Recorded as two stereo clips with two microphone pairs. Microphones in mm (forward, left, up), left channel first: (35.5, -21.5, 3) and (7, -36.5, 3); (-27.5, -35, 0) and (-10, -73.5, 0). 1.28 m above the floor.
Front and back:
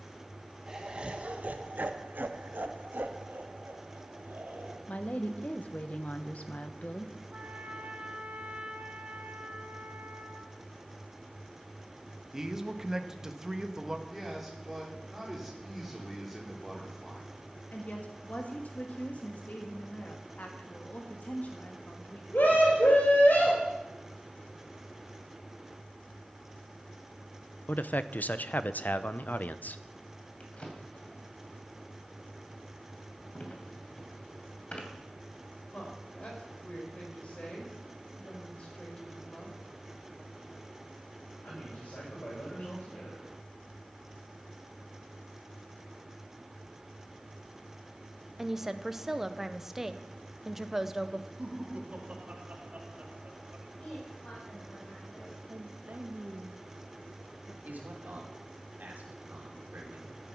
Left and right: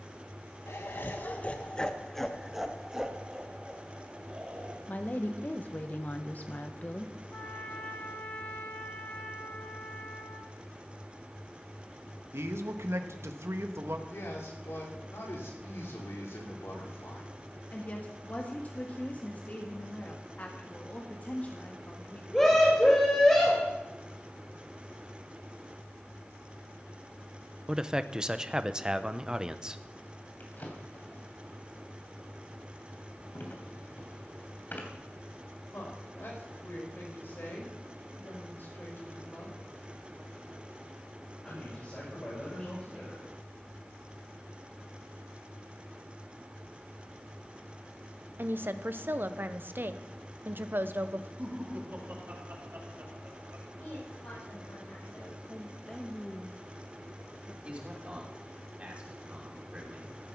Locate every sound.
0.7 s laughter: 140° left, 0.9 m; by 4.8 s 125° right, 2.5 m
4.9 s a woman speaking: 65° left, 1.1 m
7.3 s a trumpet: 165° left, 1.6 m
12.3 s a man speaking: 75° right, 1.3 m
14.1 s a man speaking: 120° left, 4.5 m
17.7 s a woman speaking: 60° left, 1.5 m
22.3 s a scream: 30° left, 5.5 m
27.7 s a man speaking: straight ahead, 0.6 m
30.4 s a drawer: 75° left, 2.5 m
35.7 s a woman speaking: 80° left, 4.5 m
41.4 s a man speaking: 55° left, 6 m
48.4 s a woman speaking: 75° right, 0.8 m
51.4 s laughter: 105° right, 3 m
53.8 s a woman speaking: 80° left, 4.5 m
55.5 s a woman speaking: 170° right, 1.6 m
57.6 s a man speaking: 130° right, 3.5 m